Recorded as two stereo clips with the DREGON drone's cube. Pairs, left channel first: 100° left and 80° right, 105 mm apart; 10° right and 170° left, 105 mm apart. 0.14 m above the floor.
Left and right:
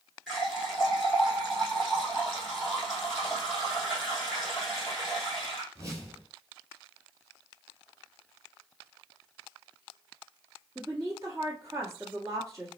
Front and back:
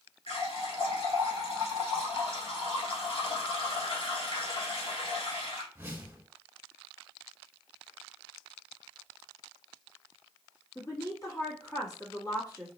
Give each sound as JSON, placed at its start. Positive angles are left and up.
{"t": 0.3, "sound": "a running tap", "azimuth_deg": 10, "distance_m": 2.0}
{"t": 5.8, "sound": "a whoosh", "azimuth_deg": -125, "distance_m": 1.3}
{"t": 10.8, "sound": "a woman speaking", "azimuth_deg": -45, "distance_m": 1.4}